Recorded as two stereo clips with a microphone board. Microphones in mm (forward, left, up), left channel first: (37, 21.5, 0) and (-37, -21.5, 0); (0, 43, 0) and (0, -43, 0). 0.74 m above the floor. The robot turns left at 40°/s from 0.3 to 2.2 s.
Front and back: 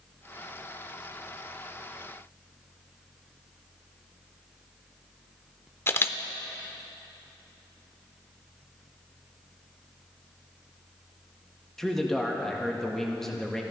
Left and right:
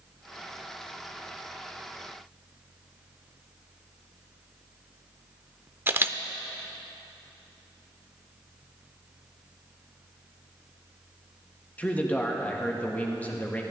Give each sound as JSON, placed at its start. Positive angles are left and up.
{"t": 5.9, "sound": "a camera shutter", "azimuth_deg": -30, "distance_m": 0.5}
{"t": 11.8, "sound": "a man speaking", "azimuth_deg": 105, "distance_m": 1.0}